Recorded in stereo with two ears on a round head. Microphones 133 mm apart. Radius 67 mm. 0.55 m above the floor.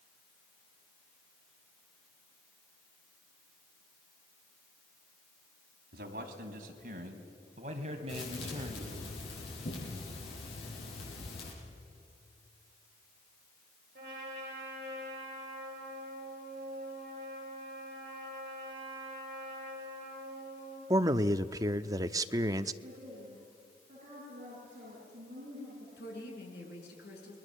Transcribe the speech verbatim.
As I watched them disappearing, the white-haired man returned. Formerly it appeared that experience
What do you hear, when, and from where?
5.9 s a man speaking: 65° right (ahead or behind), 3.5 m; by 9.1 s 25° right (ahead or behind), 3 m
8.1 s a thud: 85° left, 9.5 m
13.9 s a trumpet: 55° right (ahead or behind), 9 m
20.9 s a man speaking: 25° right (ahead or behind), 0.6 m
22.8 s a woman speaking: 40° right (ahead or behind), 9.5 m
26.0 s a woman speaking: 75° left (ahead or behind), 6.5 m